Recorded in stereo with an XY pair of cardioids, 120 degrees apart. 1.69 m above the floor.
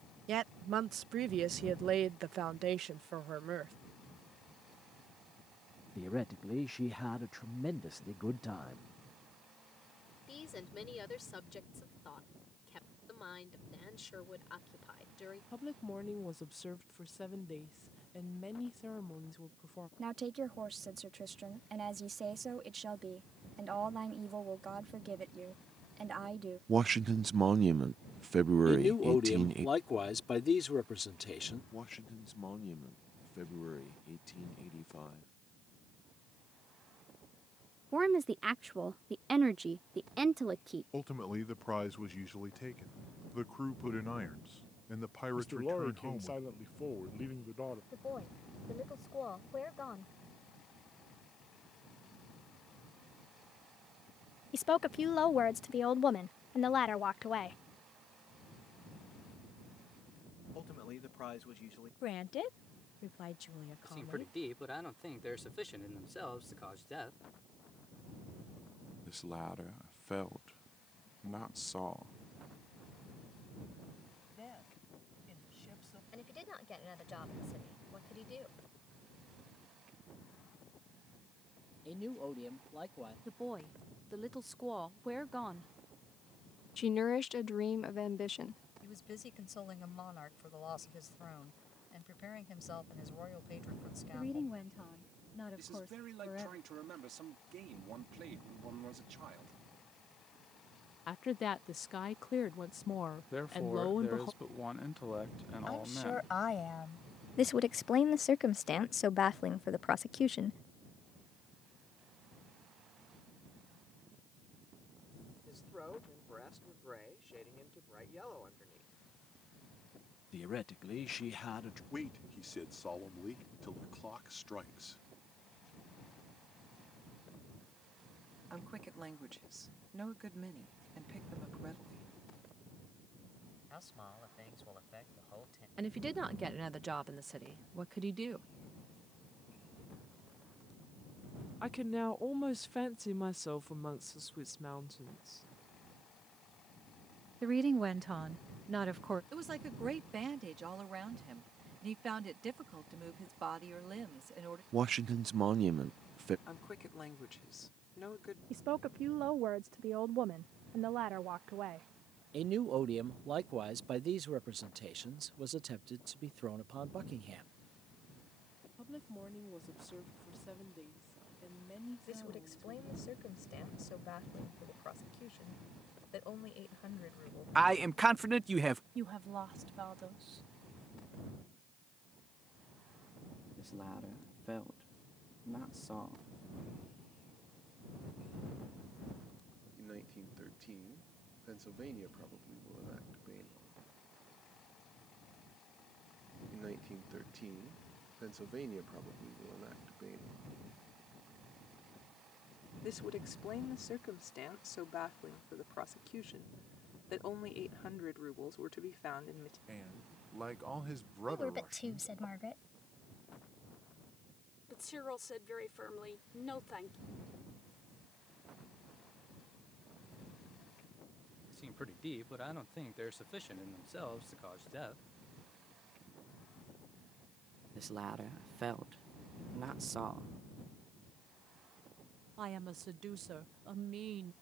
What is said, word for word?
Yet, months previous he had laid the foundation for her mirth. Theoretically, she had a tremendously good time. These and many other subjects of thought kept the mind of Nan Sherwood occupied during... Public mourning was observed for seven days, and many ceremonies were performed. Now take your horse, said Sir Tristram, and as ye say so, it shall be. And all thine evil will God forgive it you, and I do. Washington's Monument, February eighteen eighty. Odium, likewise, by these representations. Washington's Monument, February eighteen eighty-five. For him is the actual, the energy, the entelechy. Ultimately, the prize was usually taken. The crew put in irons, and the pirates Mister returned Lorry came home. silently forward, leading the daughter. The boy, the little squaw, where gone? He spoke a few low words to the old woman, and the latter walked away. Ultimately, the prize was usually granted, replied Julia calmly. They seem pretty deep, but I don't think they're sufficient in themselves to cause death. This latter felt, not saw. Then, in the ships of... And if he did not get another job in the city, what could he do? A new odium, likewise. The boy, the little squaw, where gone? She nourished a dream of ambition. He was busy consoling a monarch for the loss of his throne, and preparing himself and his royal patron for the scandal. The reading went on. Not, of this course, is very like forever. Trying to remember some game one played when one was a child. After that, the sky cleared once more. Therefore, and lo and there is but one intellect and I'm all men. I'm sure I am. This would explain the circumstance so baffling for the prosecution. His throat and breast were gray, shading into bright yellow underneath. Theoretically, she had a... Wait, he said solemnly, till the clock strikes. I'm quick at languages, know a good many, and pick them up readily. How small a things will affect the whole ten. And if he did not get another job in the city, what could he do? I can now almost fancy myself amongst the Swiss mountains. The reading went on, not of course. It was like a great bandage all around him, and he found it difficult to move his body or limbs in order... Washington's Monument. I'm quick at languages. No good. He spoke a few low words to the old woman, and the latter walked away. A new odium, likewise, by these representations, was attempted to be thrown upon Buckingham. Public mourning was observed for seven days, and many... This would explain the circumstance so baffling for the prosecution, that only eight hundred rubles... I am confident you have... You have lost, Baldos. This latter felt, not saw. In nineteen thirteen, Pennsylvania probably will enact a Bayne law. In nineteen thirteen, Pennsylvania probably will enact a Bayne law. This would explain the circumstance so baffling for the prosecution, that only eight hundred rubles were to be found in Mit- And, like all his brother... There were but two, said Margaret. But Cyril said very firmly, no thank you. They seem pretty deep, but I don't think they're sufficient in themselves to cause death. This latter felt, not saw. I am a seducer, a mean,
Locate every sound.
0.3 s a woman speaking: 65° right
6.0 s a man speaking: 5° left
10.3 s a woman speaking: 35° left
15.5 s a woman speaking: 15° left
20.0 s a woman speaking: 35° right
26.7 s a man speaking: 35° right
28.7 s a man speaking: 35° left
31.7 s a man speaking: 30° left
37.9 s a woman speaking: 25° right
40.9 s a man speaking: 15° left
45.4 s a man speaking: 20° left
47.9 s a woman speaking: 30° left
54.5 s a woman speaking: 45° left
60.5 s a man speaking: 70° left
62.0 s a woman speaking: 65° left
63.8 s a man speaking: 10° left
69.0 s a man speaking: 5° left
74.3 s a woman speaking: 25° left
76.1 s a woman speaking: 30° left
81.8 s a man speaking: 10° left
83.2 s a woman speaking: 5° right
86.8 s a woman speaking: 40° left
88.8 s a woman speaking: 50° left
94.1 s a woman speaking: 25° left
95.6 s a man speaking: 65° right
101.1 s a woman speaking: 45° left
103.3 s a man speaking: 20° left
105.7 s a woman speaking: 40° left
107.4 s a woman speaking: 45° left
115.5 s a man speaking: 15° left
120.3 s a man speaking: 50° left
121.9 s a man speaking: 20° left
128.5 s a woman speaking: 20° right
133.7 s a man speaking: 20° left
135.8 s a woman speaking: 25° right
141.6 s a woman speaking: 5° left
147.4 s a woman speaking: 25° right
149.3 s a woman speaking: 40° right
154.7 s a man speaking: 50° right
156.5 s a woman speaking: 35° left
158.5 s a woman speaking: 70° right
162.3 s a man speaking: 55° right
168.8 s a woman speaking: 5° left
172.1 s a woman speaking: 70° left
177.6 s a man speaking: 20° right
178.9 s a woman speaking: 50° right
183.6 s a man speaking: 5° left
189.8 s a man speaking: 30° right
196.5 s a man speaking: 30° right
202.8 s a woman speaking: 65° left
209.7 s a man speaking: 20° right
211.3 s a woman speaking: 20° left
214.7 s a woman speaking: 30° left
221.5 s a man speaking: 5° left
227.8 s a man speaking: 40° right
232.4 s a woman speaking: 55° right